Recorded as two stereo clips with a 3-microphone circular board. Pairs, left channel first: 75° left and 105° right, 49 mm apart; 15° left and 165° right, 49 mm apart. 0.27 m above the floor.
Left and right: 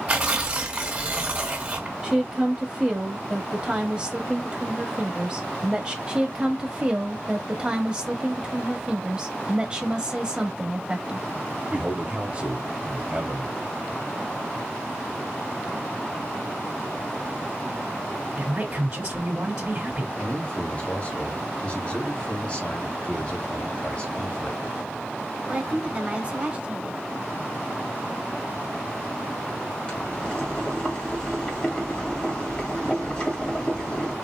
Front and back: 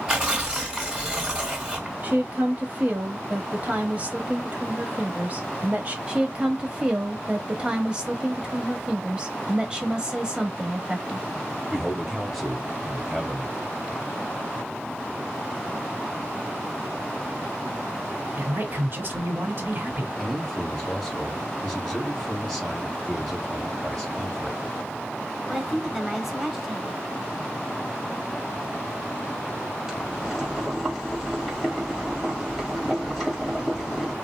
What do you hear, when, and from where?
0.1 s tearing paper: 110° right, 1.6 m
2.0 s a woman speaking: 155° right, 1.0 m
6.1 s a woman speaking: 135° right, 1.0 m
11.7 s a man speaking: 85° right, 1.4 m
18.4 s a man speaking: 160° right, 1.4 m
20.2 s a man speaking: 90° left, 1.6 m
25.5 s a woman speaking: 90° right, 1.2 m
29.9 s boiling: 110° left, 1.7 m